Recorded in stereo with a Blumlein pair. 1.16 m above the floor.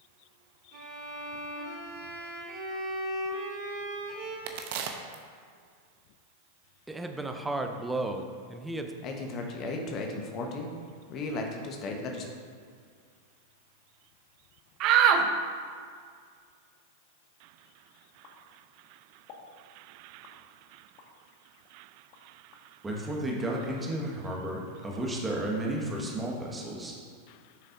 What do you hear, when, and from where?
0.7 s a violin: 45° right, 2.5 m
4.5 s a crack: 50° right, 0.7 m
6.9 s a man speaking: 5° right, 0.7 m
9.0 s a man speaking: 35° left, 1.1 m
14.8 s a shout: 40° right, 0.9 m
18.2 s a pop: 40° left, 1.0 m
22.8 s a man speaking: 10° right, 1.6 m